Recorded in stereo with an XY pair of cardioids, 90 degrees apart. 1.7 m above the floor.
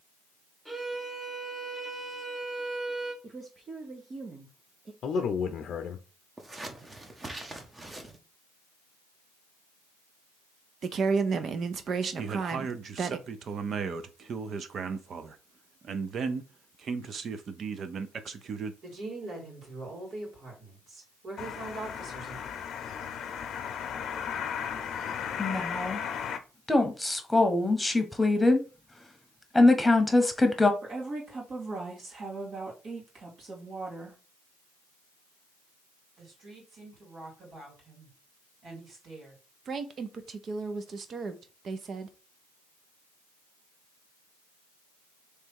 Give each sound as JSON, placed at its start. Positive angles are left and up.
{"t": 0.7, "sound": "a violin", "azimuth_deg": -15, "distance_m": 1.6}
{"t": 3.2, "sound": "a woman speaking", "azimuth_deg": -45, "distance_m": 0.9}
{"t": 5.0, "sound": "a man speaking", "azimuth_deg": 70, "distance_m": 0.6}
{"t": 6.4, "sound": "scissors", "azimuth_deg": -25, "distance_m": 1.1}
{"t": 10.8, "sound": "a woman speaking", "azimuth_deg": -60, "distance_m": 0.7}
{"t": 12.2, "sound": "a man speaking", "azimuth_deg": -60, "distance_m": 0.7}
{"t": 18.8, "sound": "a woman speaking", "azimuth_deg": -65, "distance_m": 2.5}
{"t": 21.4, "sound": "a bird", "azimuth_deg": 65, "distance_m": 0.6}
{"t": 25.4, "sound": "a woman speaking", "azimuth_deg": 10, "distance_m": 1.2}
{"t": 30.8, "sound": "a woman speaking", "azimuth_deg": -55, "distance_m": 2.5}
{"t": 36.2, "sound": "a woman speaking", "azimuth_deg": -70, "distance_m": 3.0}
{"t": 39.6, "sound": "a woman speaking", "azimuth_deg": -55, "distance_m": 0.8}